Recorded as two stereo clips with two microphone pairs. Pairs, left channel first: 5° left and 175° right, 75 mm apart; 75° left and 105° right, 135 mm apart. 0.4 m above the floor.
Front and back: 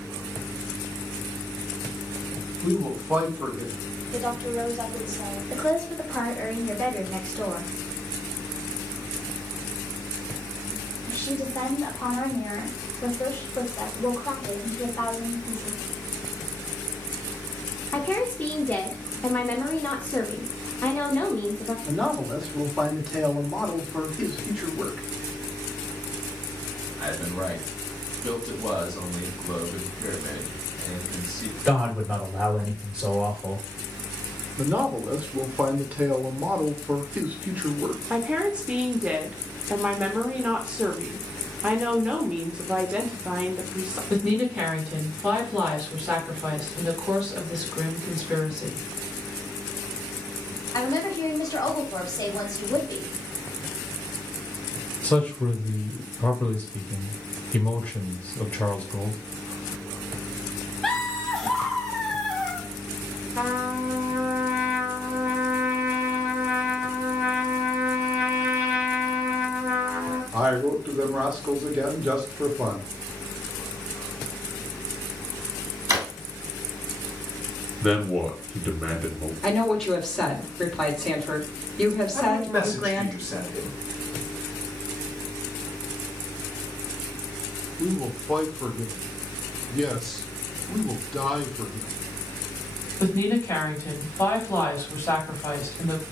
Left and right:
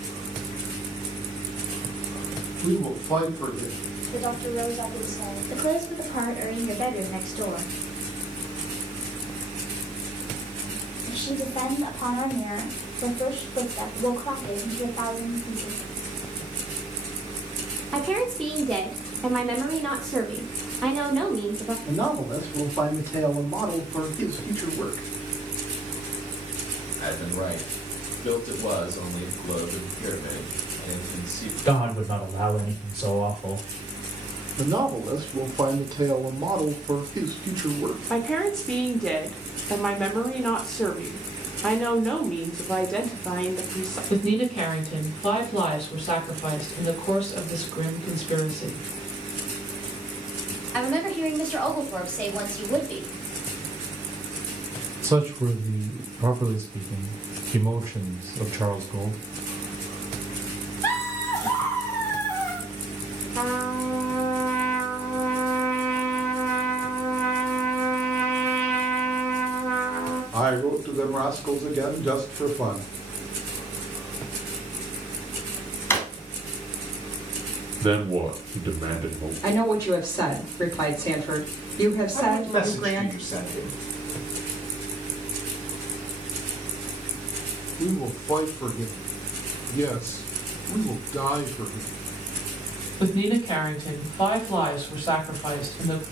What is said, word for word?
We will fight for him. The doctor rose up and said, "The clothes for the part are in your bedroom next door. If she descends upon our mirror, the first footstep will crack it into a thousand pieces." My parents being dead, and my memory not serving, I know no means of a... The novelist will find the tale a model for his future work. I've been right. Built it was only a globe and pyramid, and conceived... God would not allow anything so awful. The novelist will find the tale a model for his future work. My parents being dead, and my memory not serving, I know no means of identifying the precise... With Nina Carrington, five lives were sacrificed in the course of this grim conspiracy. I remember hearing Mister Oglethorpe say once you would be. Such were the, properly speaking, emotions of Charles Gould. I wrote to them rascals again just for fun. Then what? He demanded more. I know what you have said, replied Sanford. You have said... What message did you send him? We will fight for him. Yes, we will die for him. With Nina Carrington, five lives were sacrificed in the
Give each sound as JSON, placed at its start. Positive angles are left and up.
{"t": 2.6, "sound": "a man speaking", "azimuth_deg": 125, "distance_m": 1.9}
{"t": 4.1, "sound": "a woman speaking", "azimuth_deg": 120, "distance_m": 2.5}
{"t": 5.5, "sound": "a woman speaking", "azimuth_deg": 80, "distance_m": 3.0}
{"t": 11.1, "sound": "a woman speaking", "azimuth_deg": 45, "distance_m": 1.8}
{"t": 17.9, "sound": "a woman speaking", "azimuth_deg": -5, "distance_m": 0.9}
{"t": 21.9, "sound": "a man speaking", "azimuth_deg": 100, "distance_m": 1.4}
{"t": 27.0, "sound": "a man speaking", "azimuth_deg": 90, "distance_m": 2.5}
{"t": 31.6, "sound": "a man speaking", "azimuth_deg": 110, "distance_m": 1.8}
{"t": 34.6, "sound": "a man speaking", "azimuth_deg": -130, "distance_m": 0.9}
{"t": 38.1, "sound": "a woman speaking", "azimuth_deg": 140, "distance_m": 0.8}
{"t": 44.1, "sound": "a woman speaking", "azimuth_deg": 100, "distance_m": 3.0}
{"t": 50.7, "sound": "a woman speaking", "azimuth_deg": 0, "distance_m": 1.6}
{"t": 55.0, "sound": "a man speaking", "azimuth_deg": -45, "distance_m": 0.8}
{"t": 60.8, "sound": "laughter", "azimuth_deg": 85, "distance_m": 0.8}
{"t": 63.4, "sound": "a trumpet", "azimuth_deg": 125, "distance_m": 1.2}
{"t": 70.3, "sound": "a man speaking", "azimuth_deg": 145, "distance_m": 1.0}
{"t": 75.9, "sound": "a drawer", "azimuth_deg": 145, "distance_m": 0.8}
{"t": 77.8, "sound": "a man speaking", "azimuth_deg": -90, "distance_m": 0.9}
{"t": 79.4, "sound": "a woman speaking", "azimuth_deg": 85, "distance_m": 1.4}
{"t": 82.1, "sound": "a man speaking", "azimuth_deg": 125, "distance_m": 3.0}
{"t": 87.8, "sound": "a man speaking", "azimuth_deg": 90, "distance_m": 0.8}
{"t": 93.0, "sound": "a woman speaking", "azimuth_deg": 40, "distance_m": 2.0}